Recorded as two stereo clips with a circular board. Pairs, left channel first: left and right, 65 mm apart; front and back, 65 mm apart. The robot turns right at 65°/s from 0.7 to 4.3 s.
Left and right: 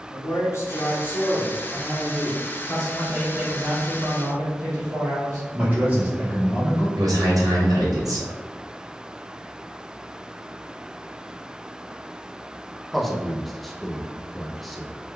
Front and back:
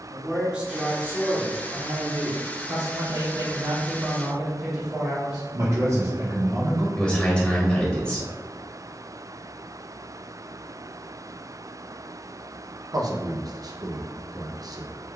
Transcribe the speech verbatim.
Works to absorb energy. Fascinating. Not people not in twenty-four hours. Madras is economical. It was high time that it did so. Possibly it was the story you're trying to say.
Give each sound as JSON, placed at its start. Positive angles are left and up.
{"t": 0.1, "sound": "a man speaking", "azimuth_deg": 110, "distance_m": 0.9}
{"t": 2.7, "sound": "a man speaking", "azimuth_deg": 150, "distance_m": 1.0}
{"t": 5.5, "sound": "a man speaking", "azimuth_deg": -150, "distance_m": 0.9}
{"t": 7.0, "sound": "a man speaking", "azimuth_deg": -80, "distance_m": 0.8}
{"t": 12.9, "sound": "a man speaking", "azimuth_deg": 180, "distance_m": 0.6}